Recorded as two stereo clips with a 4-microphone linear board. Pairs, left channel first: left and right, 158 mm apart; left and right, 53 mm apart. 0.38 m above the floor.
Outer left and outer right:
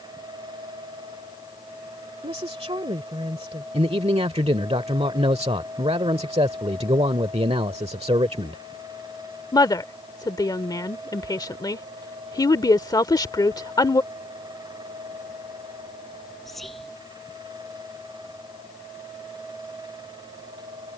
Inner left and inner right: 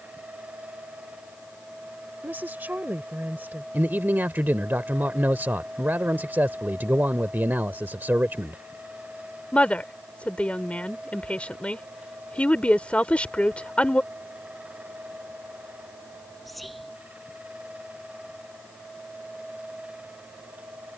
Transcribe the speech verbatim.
Missus Charlie, for instance. In the evening after dinner, Doctor Martineau sought, rather unsuccessfully, to go on with the analysis of Sir Richmond. Mother, said the young man, impatiently, he would be a selfish brute, unworthy. See.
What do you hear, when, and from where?
2.2 s a woman speaking: 40° right (ahead or behind)
3.7 s a man speaking: 40° right (ahead or behind)
9.5 s a woman speaking: 25° left (ahead or behind)
16.4 s whispering: centre (ahead or behind)